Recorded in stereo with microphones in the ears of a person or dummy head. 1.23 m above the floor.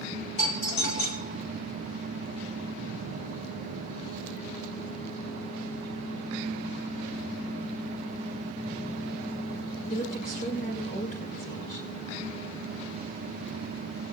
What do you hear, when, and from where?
0.4 s a doorbell: 75° left (ahead or behind), 4 m
9.9 s a woman speaking: 45° left (ahead or behind), 5 m